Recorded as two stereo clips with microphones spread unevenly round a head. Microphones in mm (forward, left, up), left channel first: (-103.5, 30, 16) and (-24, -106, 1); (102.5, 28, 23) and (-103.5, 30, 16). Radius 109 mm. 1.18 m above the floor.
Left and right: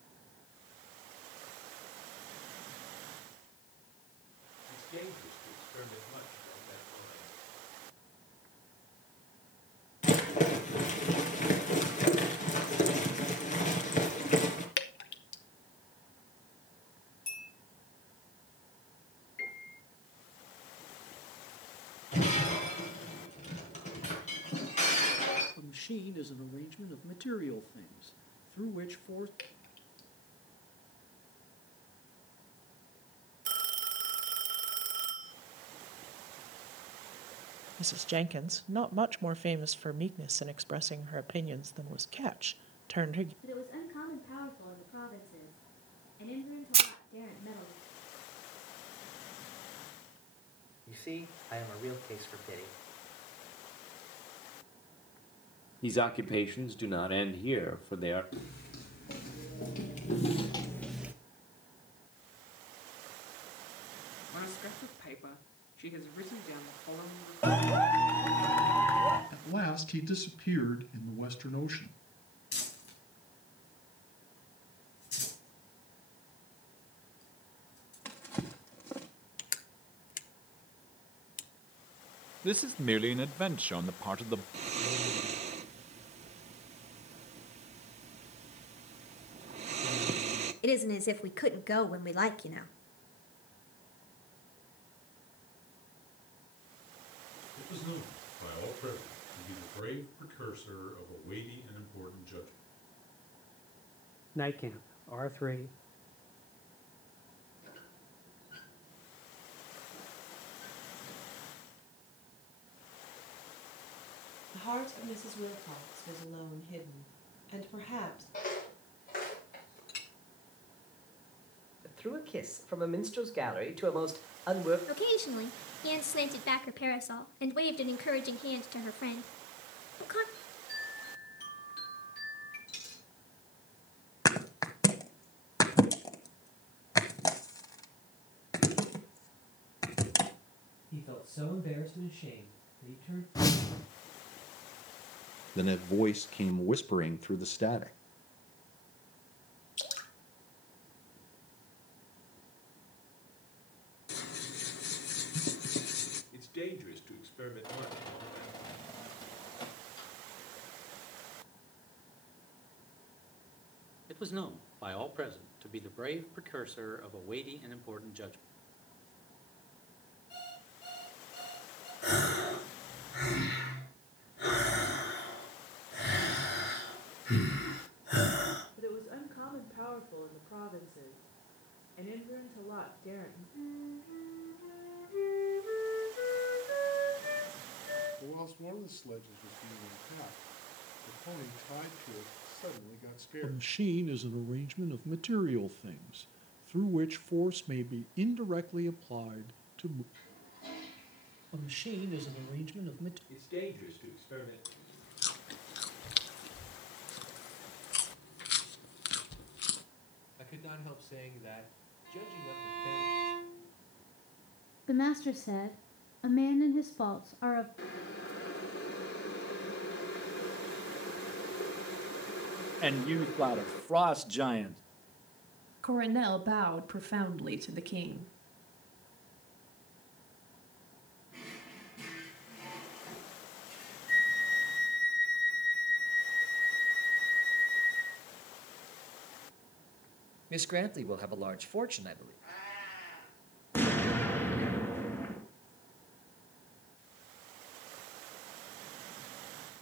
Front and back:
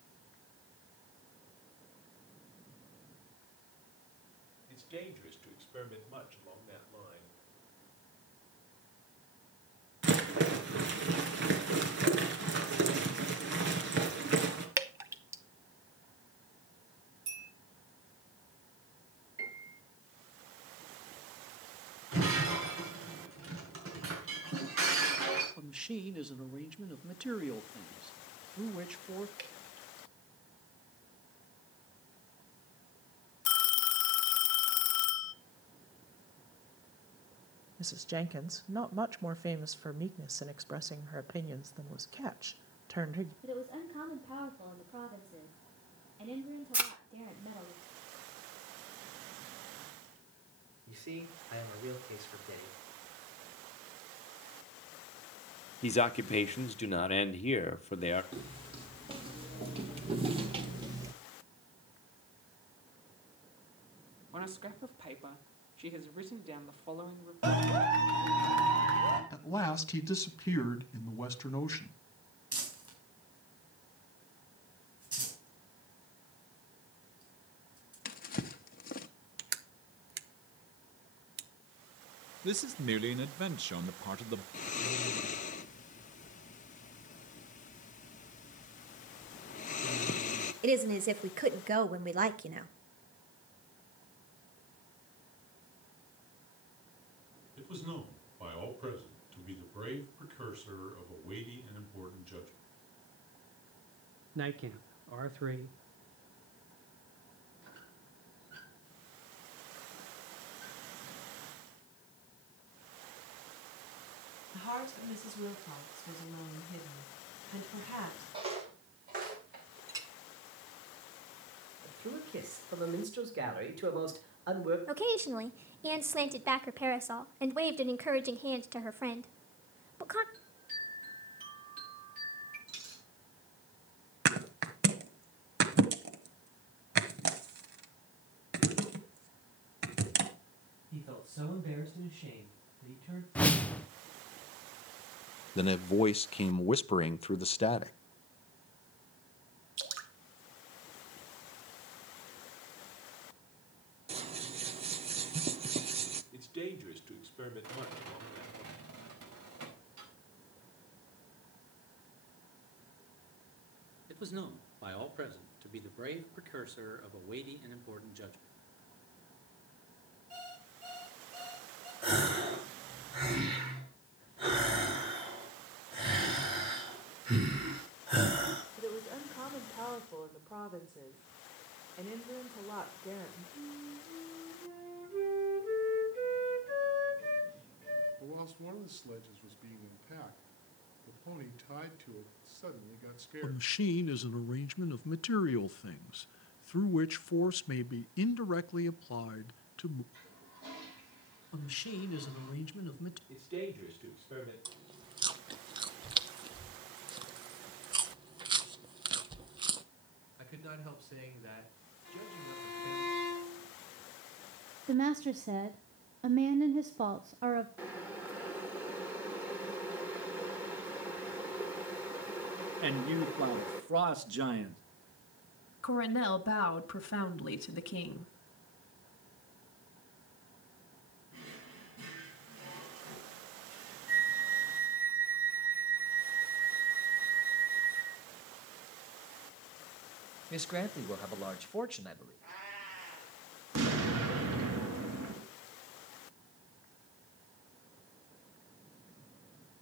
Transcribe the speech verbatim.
It's dangerous to experiment much along that line. A machine is an arrangement of material things through which force Missus Jenkins, not much more famous for meekness in expressing her opinions than was Ketch, turned her... But it was uncommon powerful in the provinces, and in room to lot daren't meddle. You see, I am a real case for pity. These occupations do not end here, for they are... On a scrap of paper, she has written down the following report. At last, he disappeared in the Western Ocean. This is merely an adventure on the part of the... It isn't as if we couldn't go when we like, you know. It was known by all present to be the brave precursor of a weighty and important judgment. Night Camp, R three. The heart of Missus Wilcox was alone hidden, and perhaps... Threw a kiss from a minstrel's gallery to a most unworthy... Occasionally, Anne slanted back her parasol and waved an encouraging hand to her friend. But con... He felt so embarrassed and ashamed that he turned... Then a voice came whispering through the static. Dangerous to experiment much along that line. It was known by all present to be the brave precursor of a weighty and important judgment. But it was uncommon powerful in the provinces, and in room to lot daren't. Whilst one of the sledges was being unpacked, the pony tied to it suddenly got scared. A machine is an arrangement of material things through which force may be indirectly applied to... A machine is an arrangement of material... It's dangerous to experiment. I could not help saying that, judging us for family... The master said, a man and his faults are of... And you thought a frost giant. Coronel bowed profoundly to the king. Miss Grantley will have a large fortune, I believe.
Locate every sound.
4.7 s a man speaking: 115° left, 7 m; by 7.4 s 135° left, 4.5 m
10.0 s a rattle: 150° left, 3 m
14.8 s dripping: 105° left, 0.9 m
17.3 s a bell: 150° left, 8 m
19.4 s a piano: 110° left, 9.5 m
22.1 s breaking glass: 160° left, 6.5 m
25.6 s a man speaking: 95° left, 1.3 m
29.4 s dripping: 140° left, 2.5 m
33.5 s a phone ringing: 5° right, 0.7 m
37.8 s a woman speaking: 105° right, 0.6 m
43.4 s a woman speaking: 120° left, 2.5 m
46.7 s a thud: 100° right, 1.0 m
50.9 s a man speaking: 160° right, 4 m
55.8 s a man speaking: 55° left, 1.1 m
58.3 s footsteps: 115° left, 4 m; by 61.1 s 120° right, 1.2 m
64.3 s a woman speaking: 115° left, 2.5 m
67.4 s a clap: 165° right, 3 m
69.3 s a man speaking: 75° left, 1.8 m
72.5 s crumpling: 110° left, 7.5 m
78.0 s a drawer: 45° left, 0.9 m
79.4 s crushing: 150° left, 0.8 m
82.4 s a man speaking: 140° right, 0.6 m
84.5 s snoring: 25° right, 0.8 m
90.6 s a woman speaking: 130° left, 1.5 m
97.6 s a man speaking: 120° left, 8.5 m
104.3 s a man speaking: 165° right, 0.7 m
107.6 s a squeak: 150° left, 7.5 m
114.5 s a woman speaking: 165° left, 8 m
118.3 s footsteps: 115° left, 2 m; by 119.8 s 140° left, 4 m
119.9 s a clink: 105° left, 1.5 m
121.8 s a man speaking: 145° right, 2.5 m
124.9 s a woman speaking: 105° left, 1.3 m
130.3 s a chime: 135° left, 9.5 m
132.7 s a dropped coin: 155° left, 6.5 m
134.2 s a thud: 170° left, 1.3 m
140.9 s a man speaking: 150° left, 5.5 m
143.3 s a whoosh: 80° left, 0.5 m
145.6 s a man speaking: 60° left, 0.6 m
149.8 s dripping: 160° left, 1.6 m
154.1 s scissors: 120° left, 0.8 m
156.3 s a man speaking: 115° left, 3.5 m
157.6 s a rattle: straight behind, 4.5 m
164.1 s a man speaking: 140° right, 2 m
170.3 s an alarm clock: 130° left, 9 m
172.0 s a gasp: 115° left, 5 m
178.8 s a woman speaking: 90° left, 2 m
183.5 s a flute: 125° left, 8.5 m
188.2 s a man speaking: 150° left, 2 m
193.4 s a man speaking: 10° right, 0.5 m
200.1 s a toilet flushing: 145° left, 8.5 m
201.5 s a man speaking: 10° right, 1.4 m
203.3 s a man speaking: 120° left, 4 m
204.7 s chewing: 115° left, 0.9 m
210.4 s a man speaking: 160° left, 4.5 m
212.1 s a violin: 120° left, 7.5 m
214.9 s a woman speaking: 130° left, 0.9 m
217.8 s boiling: 100° left, 2.5 m
222.8 s a man speaking: 145° right, 1.4 m
225.8 s a woman speaking: 35° right, 1.3 m
231.3 s a drawer: 150° right, 6.5 m
234.1 s a flute: 95° left, 0.9 m
240.5 s a man speaking: 90° right, 1.1 m
242.4 s a cat meowing: 130° left, 9.5 m
243.7 s an explosion: 165° right, 3 m